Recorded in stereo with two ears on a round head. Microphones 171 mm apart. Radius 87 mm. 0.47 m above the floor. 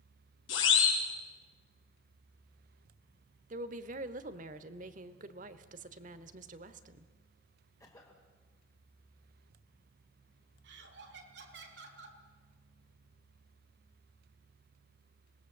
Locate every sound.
0.5 s a siren: 75° left (ahead or behind), 5.5 m
3.5 s a woman speaking: 45° right (ahead or behind), 1.2 m
7.8 s a cough: 20° left (ahead or behind), 2 m
10.6 s laughter: 65° right (ahead or behind), 3.5 m